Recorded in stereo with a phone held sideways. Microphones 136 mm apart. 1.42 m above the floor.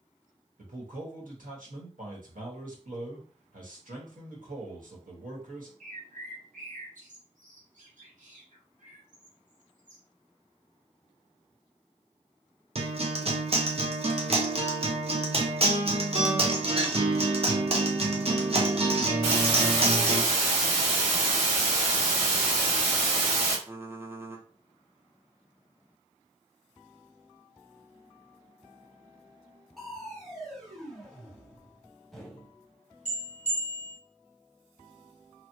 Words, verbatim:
The Pulkovo detachment, by its valorous blow, has strengthened the cause of the workers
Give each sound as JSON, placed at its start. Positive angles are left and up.
{"t": 0.6, "sound": "a man speaking", "side_deg": -80, "distance_m": 1.5}
{"t": 5.8, "sound": "a bird", "side_deg": -75, "distance_m": 1.0}
{"t": 12.8, "sound": "a guitar", "side_deg": -50, "distance_m": 0.7}
{"t": 19.2, "sound": "a hiss", "side_deg": -55, "distance_m": 1.8}
{"t": 23.7, "sound": "typing on a keyboard", "side_deg": -15, "distance_m": 0.6}
{"t": 29.8, "sound": "crushing", "side_deg": 0, "distance_m": 0.8}
{"t": 33.0, "sound": "a bell", "side_deg": -65, "distance_m": 2.5}